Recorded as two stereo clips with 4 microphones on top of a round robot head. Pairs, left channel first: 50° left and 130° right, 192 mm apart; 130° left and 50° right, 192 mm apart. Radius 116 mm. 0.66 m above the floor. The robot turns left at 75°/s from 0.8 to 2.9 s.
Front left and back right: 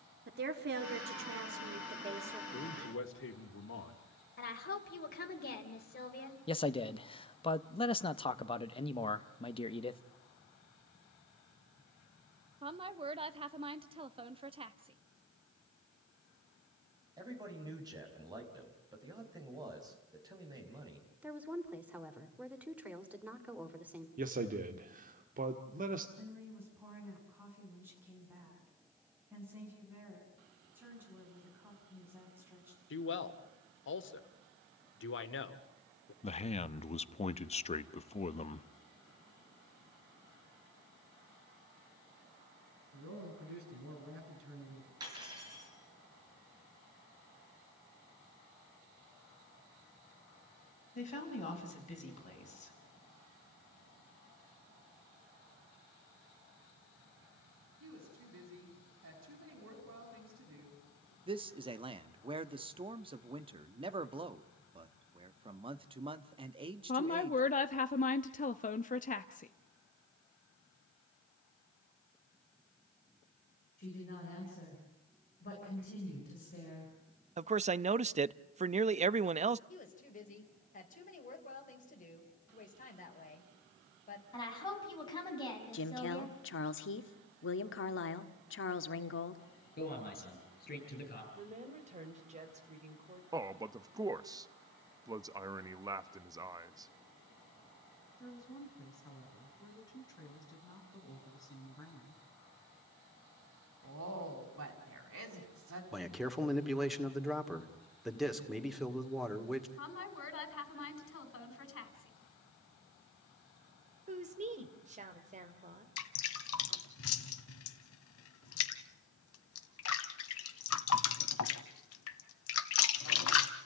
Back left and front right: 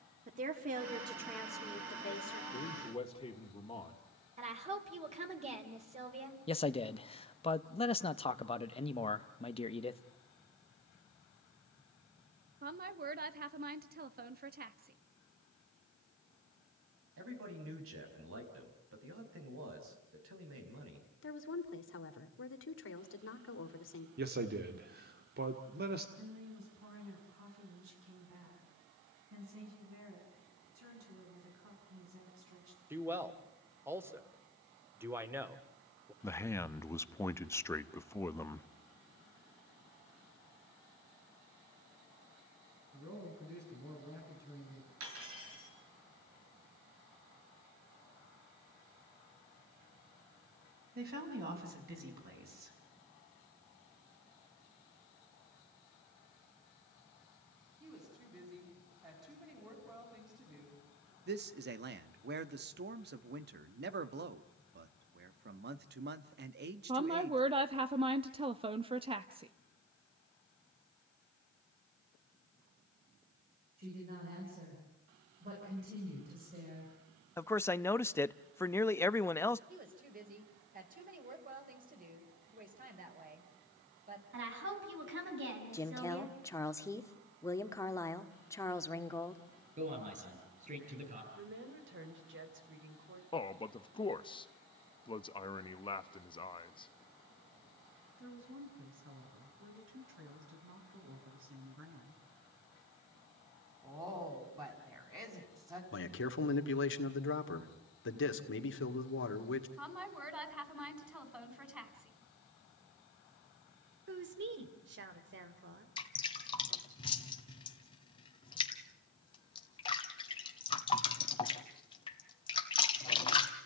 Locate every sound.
0.3 s a woman speaking: 100° right, 1.6 m; by 2.4 s 140° left, 1.6 m
2.5 s a man speaking: 95° left, 1.8 m; by 4.0 s 65° left, 1.8 m
4.4 s a woman speaking: 10° left, 3 m
6.5 s a man speaking: 90° left, 0.9 m
12.6 s a woman speaking: 75° right, 1.3 m
17.2 s a man speaking: 60° right, 5 m
21.2 s a woman speaking: 145° left, 2.5 m
24.2 s a man speaking: 85° right, 1.6 m
26.2 s a woman speaking: 50° right, 9 m
32.9 s a man speaking: 30° left, 1.9 m
36.2 s a man speaking: 65° left, 0.9 m
42.9 s a man speaking: 125° right, 7 m
45.0 s cutlery clinking: 60° right, 7.5 m
51.0 s a woman speaking: 5° right, 6 m
57.8 s a woman speaking: 120° right, 6 m
61.3 s a man speaking: 70° right, 1.3 m
66.9 s a woman speaking: 10° left, 0.9 m
73.8 s a woman speaking: straight ahead, 7.5 m
77.4 s a man speaking: 160° right, 0.6 m
79.7 s a woman speaking: straight ahead, 4.5 m
84.3 s a woman speaking: 20° right, 6 m
85.7 s a woman speaking: 55° left, 1.6 m
89.8 s a man speaking: 5° left, 8.5 m
91.3 s a woman speaking: 75° right, 3.5 m
93.3 s a man speaking: 175° left, 0.8 m
98.2 s a woman speaking: 25° right, 6.5 m
103.8 s a woman speaking: 120° right, 5 m
105.9 s a man speaking: 140° left, 2 m
109.8 s a woman speaking: 35° left, 3.5 m
114.1 s a woman speaking: 80° right, 2.5 m
116.0 s dripping: 65° left, 1.2 m